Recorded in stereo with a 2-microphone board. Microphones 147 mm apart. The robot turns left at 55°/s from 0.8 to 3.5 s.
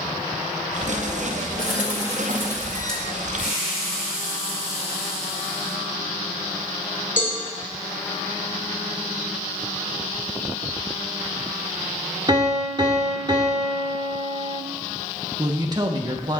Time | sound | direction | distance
1.6 | a bird | 75° left | 2.5 m
3.4 | a hiss | 80° left | 5 m
7.2 | a cowbell | 65° left (ahead or behind) | 5 m
12.3 | a piano | 30° right (ahead or behind) | 1.4 m
15.4 | a woman speaking | 30° right (ahead or behind) | 1.3 m